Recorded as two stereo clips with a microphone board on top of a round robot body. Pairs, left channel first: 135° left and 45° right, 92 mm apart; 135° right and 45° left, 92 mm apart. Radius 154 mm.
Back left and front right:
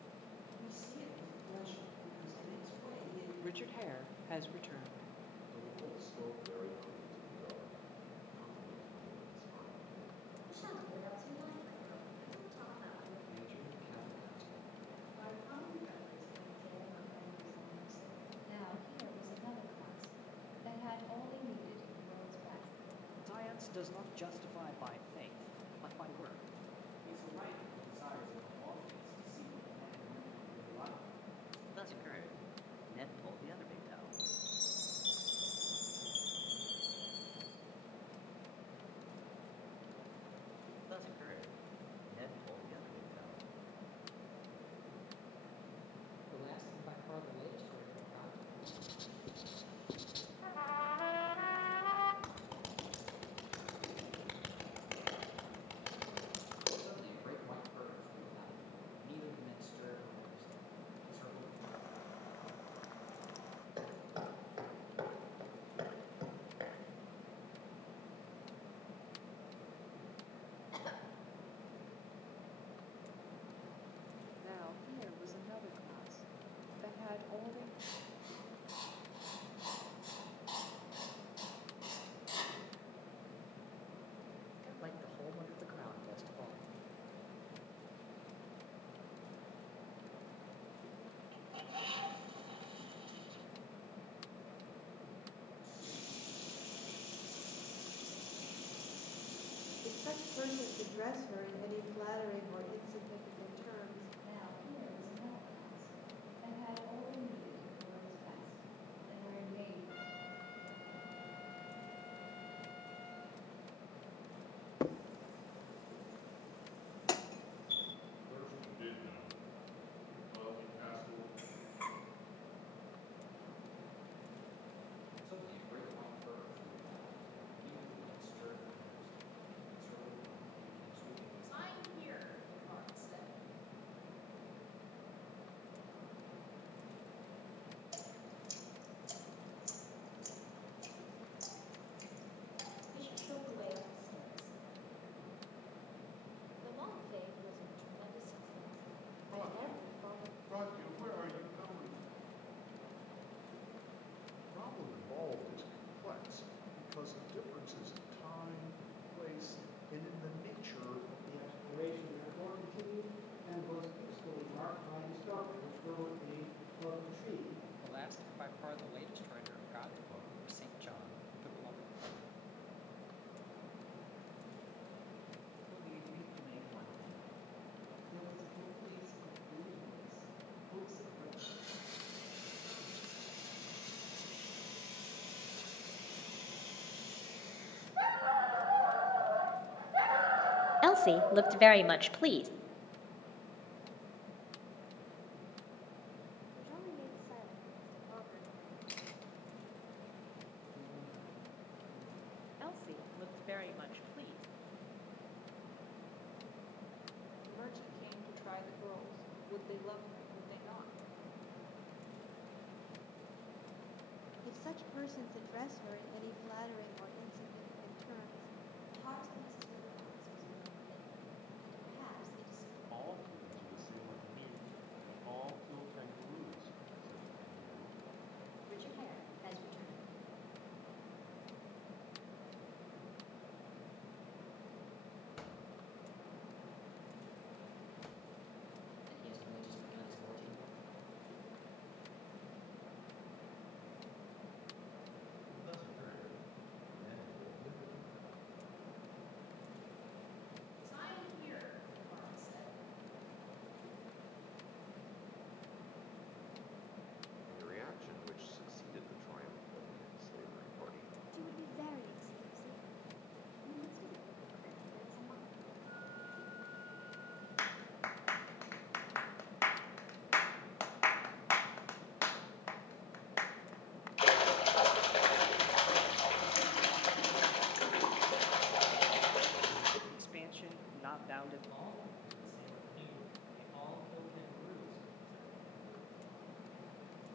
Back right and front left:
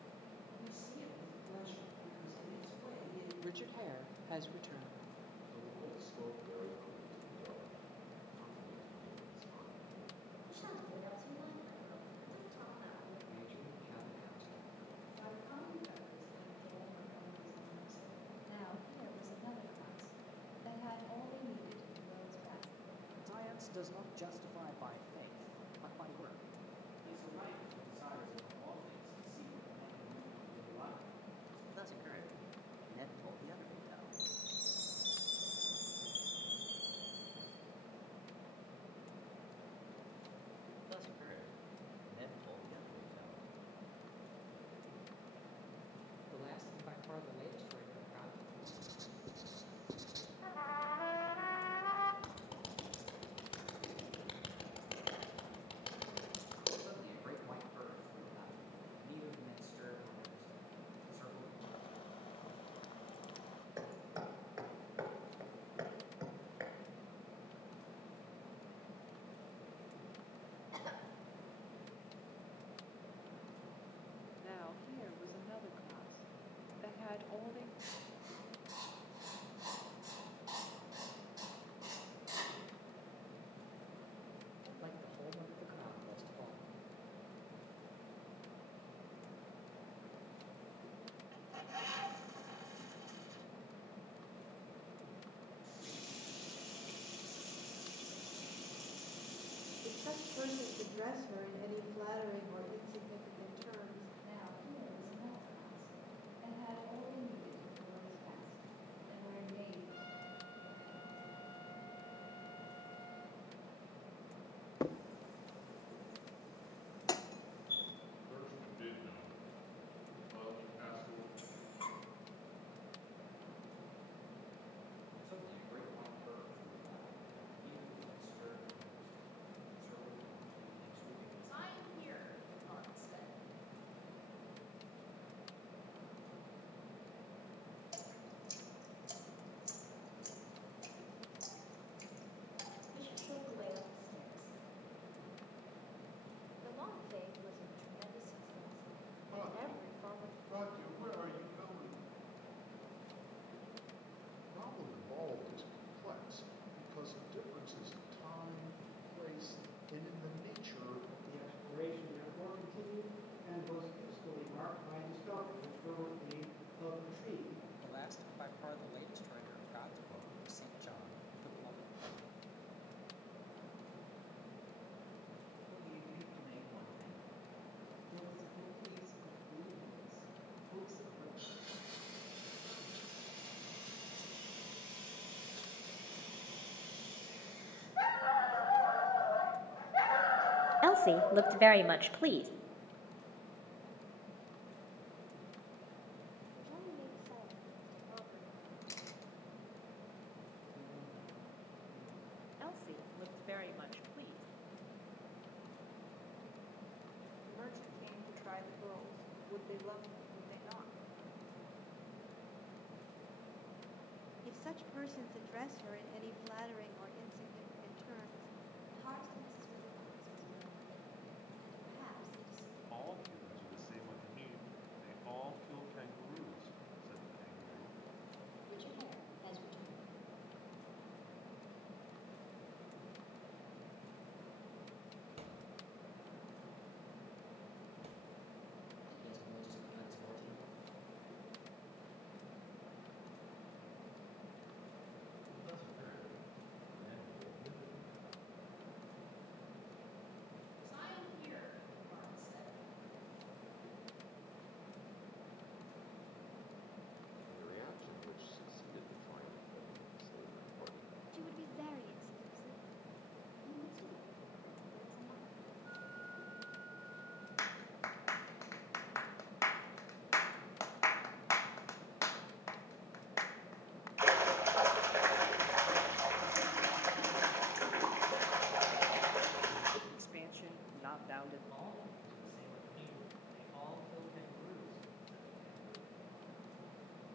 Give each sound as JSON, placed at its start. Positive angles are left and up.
{"t": 0.6, "sound": "a woman speaking", "azimuth_deg": 155, "distance_m": 8.0}
{"t": 3.4, "sound": "a woman speaking", "azimuth_deg": 70, "distance_m": 1.5}
{"t": 5.5, "sound": "a man speaking", "azimuth_deg": 35, "distance_m": 3.0}
{"t": 10.5, "sound": "a woman speaking", "azimuth_deg": 5, "distance_m": 7.0}
{"t": 13.3, "sound": "a man speaking", "azimuth_deg": 150, "distance_m": 5.0}
{"t": 15.2, "sound": "a woman speaking", "azimuth_deg": -175, "distance_m": 9.5}
{"t": 18.5, "sound": "a woman speaking", "azimuth_deg": 170, "distance_m": 3.5}
{"t": 23.3, "sound": "a man speaking", "azimuth_deg": 55, "distance_m": 1.5}
{"t": 27.0, "sound": "a man speaking", "azimuth_deg": 25, "distance_m": 4.0}
{"t": 31.7, "sound": "a man speaking", "azimuth_deg": 60, "distance_m": 1.3}
{"t": 34.1, "sound": "a chime", "azimuth_deg": 155, "distance_m": 2.5}
{"t": 40.8, "sound": "a man speaking", "azimuth_deg": 20, "distance_m": 2.0}
{"t": 46.3, "sound": "a man speaking", "azimuth_deg": 130, "distance_m": 2.0}
{"t": 48.6, "sound": "writing", "azimuth_deg": 100, "distance_m": 0.7}
{"t": 50.4, "sound": "a trumpet", "azimuth_deg": 170, "distance_m": 1.0}
{"t": 52.2, "sound": "a clap", "azimuth_deg": -160, "distance_m": 2.5}
{"t": 56.8, "sound": "a man speaking", "azimuth_deg": 110, "distance_m": 5.5}
{"t": 61.6, "sound": "boiling", "azimuth_deg": -165, "distance_m": 0.7}
{"t": 63.8, "sound": "hammering", "azimuth_deg": -5, "distance_m": 3.0}
{"t": 70.7, "sound": "a cough", "azimuth_deg": 90, "distance_m": 2.5}
{"t": 74.4, "sound": "a woman speaking", "azimuth_deg": -70, "distance_m": 1.2}
{"t": 77.8, "sound": "writing", "azimuth_deg": 95, "distance_m": 3.5}
{"t": 84.5, "sound": "a man speaking", "azimuth_deg": 45, "distance_m": 2.5}
{"t": 91.3, "sound": "a bird", "azimuth_deg": -15, "distance_m": 1.0}
{"t": 95.6, "sound": "a running tap", "azimuth_deg": 135, "distance_m": 5.5}
{"t": 99.8, "sound": "a woman speaking", "azimuth_deg": 85, "distance_m": 1.9}
{"t": 104.2, "sound": "a woman speaking", "azimuth_deg": 20, "distance_m": 4.0}
{"t": 109.9, "sound": "a trumpet", "azimuth_deg": 180, "distance_m": 8.0}
{"t": 114.8, "sound": "a crack", "azimuth_deg": 180, "distance_m": 0.6}
{"t": 118.3, "sound": "a man speaking", "azimuth_deg": 145, "distance_m": 6.0}
{"t": 121.4, "sound": "breathing", "azimuth_deg": -155, "distance_m": 1.6}
{"t": 125.2, "sound": "a man speaking", "azimuth_deg": 90, "distance_m": 8.0}
{"t": 131.4, "sound": "a woman speaking", "azimuth_deg": 155, "distance_m": 5.0}
{"t": 137.9, "sound": "dripping", "azimuth_deg": 5, "distance_m": 3.0}
{"t": 142.9, "sound": "a woman speaking", "azimuth_deg": 85, "distance_m": 5.5}
{"t": 146.6, "sound": "a woman speaking", "azimuth_deg": -5, "distance_m": 2.5}
{"t": 149.3, "sound": "a man speaking", "azimuth_deg": 30, "distance_m": 4.5}
{"t": 154.4, "sound": "a man speaking", "azimuth_deg": 70, "distance_m": 3.0}
{"t": 161.3, "sound": "a man speaking", "azimuth_deg": 135, "distance_m": 9.0}
{"t": 167.8, "sound": "a man speaking", "azimuth_deg": -110, "distance_m": 1.8}
{"t": 171.9, "sound": "a whoosh", "azimuth_deg": 5, "distance_m": 3.0}
{"t": 175.7, "sound": "a man speaking", "azimuth_deg": 60, "distance_m": 7.5}
{"t": 178.1, "sound": "a woman speaking", "azimuth_deg": 5, "distance_m": 5.0}
{"t": 181.4, "sound": "a blender", "azimuth_deg": 75, "distance_m": 7.0}
{"t": 188.0, "sound": "a dog barking", "azimuth_deg": -90, "distance_m": 0.6}
{"t": 190.8, "sound": "a woman speaking", "azimuth_deg": 55, "distance_m": 1.0}
{"t": 196.6, "sound": "a woman speaking", "azimuth_deg": 65, "distance_m": 2.0}
{"t": 198.8, "sound": "a camera shutter", "azimuth_deg": -165, "distance_m": 1.2}
{"t": 200.7, "sound": "a man speaking", "azimuth_deg": 75, "distance_m": 5.0}
{"t": 202.6, "sound": "a woman speaking", "azimuth_deg": 0, "distance_m": 1.2}
{"t": 207.5, "sound": "a woman speaking", "azimuth_deg": 100, "distance_m": 2.0}
{"t": 214.4, "sound": "a woman speaking", "azimuth_deg": 125, "distance_m": 1.1}
{"t": 218.9, "sound": "a woman speaking", "azimuth_deg": 90, "distance_m": 4.5}
{"t": 222.9, "sound": "a man speaking", "azimuth_deg": -50, "distance_m": 1.6}
{"t": 228.7, "sound": "a woman speaking", "azimuth_deg": -160, "distance_m": 2.5}
{"t": 235.4, "sound": "a thud", "azimuth_deg": 45, "distance_m": 0.7}
{"t": 239.1, "sound": "a man speaking", "azimuth_deg": 165, "distance_m": 5.5}
{"t": 245.6, "sound": "a man speaking", "azimuth_deg": 85, "distance_m": 9.0}
{"t": 250.8, "sound": "a woman speaking", "azimuth_deg": 70, "distance_m": 8.0}
{"t": 257.5, "sound": "a man speaking", "azimuth_deg": -145, "distance_m": 1.7}
{"t": 261.3, "sound": "a woman speaking", "azimuth_deg": 110, "distance_m": 1.1}
{"t": 263.6, "sound": "a woman speaking", "azimuth_deg": -155, "distance_m": 1.9}
{"t": 265.8, "sound": "a flute", "azimuth_deg": -10, "distance_m": 2.0}
{"t": 267.6, "sound": "a clap", "azimuth_deg": -175, "distance_m": 1.3}
{"t": 274.2, "sound": "a splash", "azimuth_deg": 110, "distance_m": 0.8}
{"t": 280.1, "sound": "a man speaking", "azimuth_deg": 10, "distance_m": 1.0}
{"t": 281.7, "sound": "a man speaking", "azimuth_deg": 145, "distance_m": 4.0}